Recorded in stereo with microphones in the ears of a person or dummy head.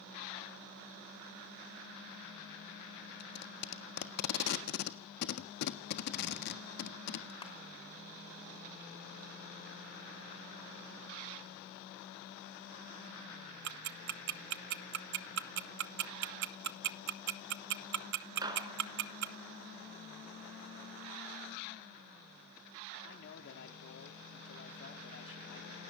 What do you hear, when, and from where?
3.2 s tape being pulled: 60° left (ahead or behind), 1.4 m
7.4 s crushing: 30° left (ahead or behind), 5 m
13.7 s ticking: 60° right (ahead or behind), 0.9 m
18.4 s a gunshot: 25° right (ahead or behind), 2 m
23.0 s a man speaking: 65° left (ahead or behind), 2.5 m